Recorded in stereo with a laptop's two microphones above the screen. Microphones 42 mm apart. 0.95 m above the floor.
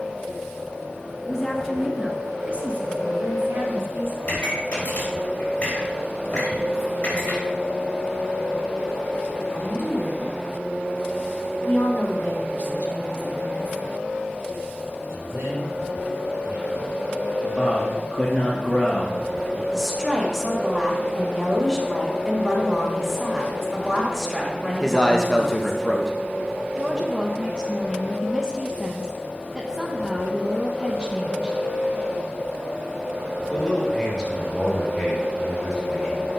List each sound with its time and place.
1.2 s a woman speaking: 15° left (ahead or behind), 1.0 m; by 4.1 s 65° right (ahead or behind), 2 m
4.2 s a pop: 35° left (ahead or behind), 4 m
9.5 s a woman speaking: 45° left (ahead or behind), 2.5 m
15.1 s a man speaking: 80° right, 2.5 m
17.4 s a man speaking: 25° left (ahead or behind), 1.9 m
19.7 s a woman speaking: 15° right (ahead or behind), 1.6 m
24.8 s a man speaking: centre (ahead or behind), 0.9 m
26.8 s a woman speaking: 15° right (ahead or behind), 0.7 m
33.5 s a man speaking: 20° left (ahead or behind), 4.5 m